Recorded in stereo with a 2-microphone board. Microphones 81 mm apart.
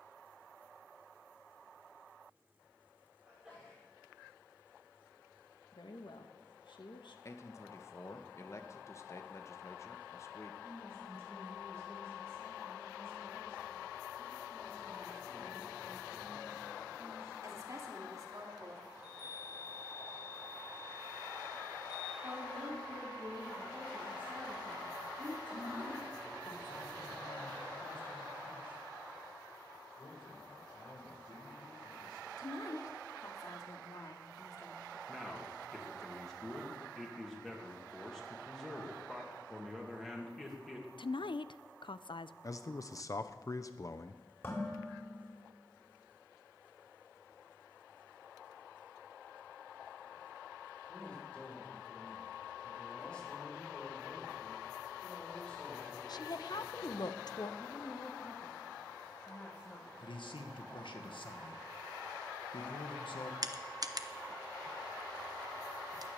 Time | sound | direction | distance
3.2 | a sneeze | 10° right (ahead or behind) | 5 m
5.7 | a woman speaking | 70° left (ahead or behind) | 1.7 m
7.2 | a man speaking | 35° left (ahead or behind) | 1.3 m
10.6 | a woman speaking | 30° right (ahead or behind) | 9 m
17.4 | a woman speaking | 40° right (ahead or behind) | 3 m
18.9 | a chime | 60° left (ahead or behind) | 6 m
22.2 | a woman speaking | 20° right (ahead or behind) | 10 m
25.5 | a woman speaking | 75° left (ahead or behind) | 8 m
30.0 | a man speaking | 60° left (ahead or behind) | 6.5 m
32.4 | a woman speaking | 50° left (ahead or behind) | 2.5 m
35.1 | a man speaking | 5° left (ahead or behind) | 2 m
41.0 | a woman speaking | 75° left (ahead or behind) | 0.6 m
42.4 | a man speaking | 40° left (ahead or behind) | 0.7 m
44.4 | dishes clattering | 30° left (ahead or behind) | 5 m
50.9 | a man speaking | 15° left (ahead or behind) | 5.5 m
56.1 | a woman speaking | 55° left (ahead or behind) | 0.9 m
57.6 | a woman speaking | 35° left (ahead or behind) | 2.5 m
60.0 | a man speaking | 75° left (ahead or behind) | 1.7 m
63.4 | crushing | 50° right (ahead or behind) | 0.9 m